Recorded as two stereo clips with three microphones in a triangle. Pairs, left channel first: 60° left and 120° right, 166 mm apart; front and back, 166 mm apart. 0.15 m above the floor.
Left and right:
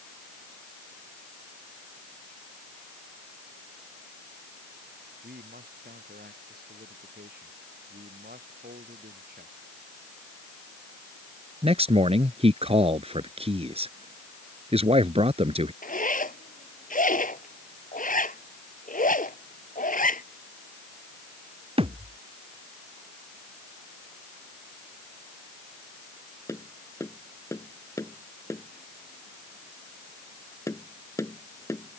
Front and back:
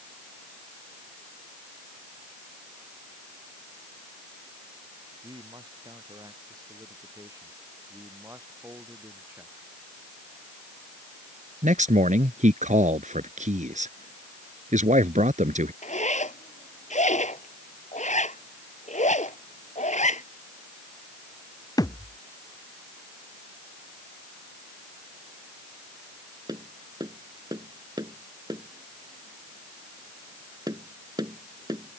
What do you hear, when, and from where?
5.2 s a man speaking: 120° right; by 9.7 s 105° right
11.6 s a man speaking: 160° right
15.8 s a zipper: 35° left
21.8 s a thud: 65° right
26.5 s tapping: 125° left